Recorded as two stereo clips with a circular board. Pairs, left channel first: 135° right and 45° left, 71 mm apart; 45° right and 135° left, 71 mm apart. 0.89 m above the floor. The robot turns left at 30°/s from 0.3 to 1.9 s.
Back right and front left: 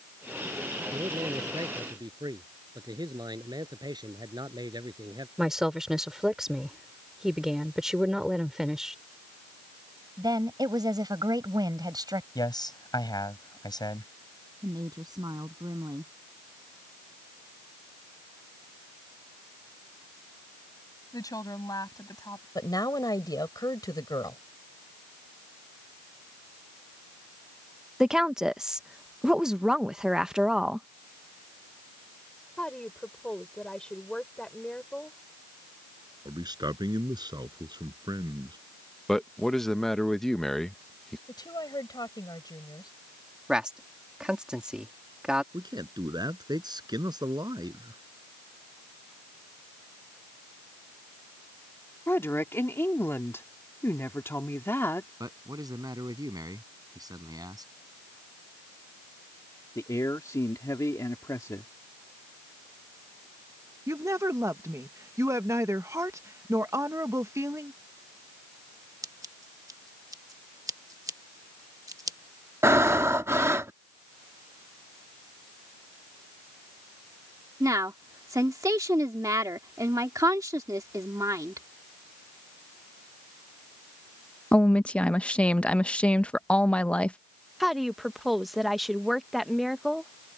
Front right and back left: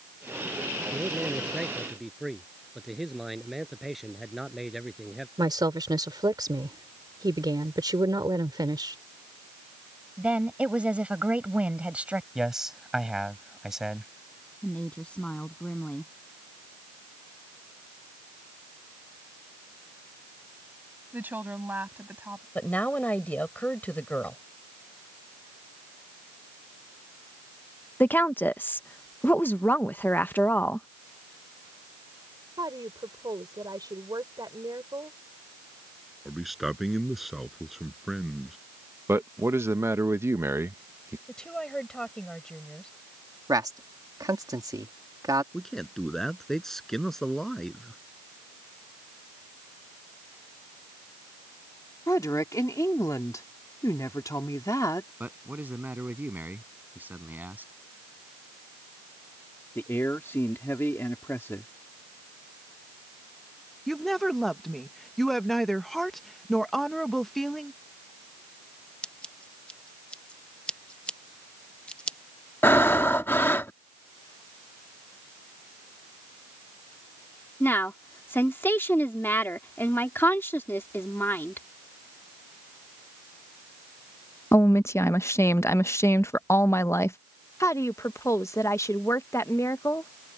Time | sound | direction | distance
0.9 | a man speaking | 75° left | ?
5.4 | a woman speaking | 130° left | ?
10.2 | a woman speaking | 60° left | ?
12.3 | a man speaking | 140° right | ?
14.6 | a woman speaking | 25° left | ?
21.1 | a woman speaking | 160° right | ?
22.6 | a woman speaking | 115° right | ?
28.0 | a woman speaking | 25° right | ?
32.6 | a woman speaking | 150° left | ?
36.2 | a man speaking | 45° left | ?
39.1 | a man speaking | 145° left | ?
41.3 | a woman speaking | 125° right | ?
43.5 | a man speaking | 125° left | ?
45.5 | a man speaking | 40° left | ?
52.1 | a woman speaking | 80° right | ?
55.2 | a man speaking | 70° left | ?
59.8 | a man speaking | 100° right | ?
63.9 | a woman speaking | 40° left | ?
69.0 | scissors | 25° left | ?
72.6 | breathing | 5° left | ?
77.6 | a woman speaking | 10° left | ?
84.5 | a woman speaking | 70° right | ?
87.6 | a woman speaking | 45° right | ?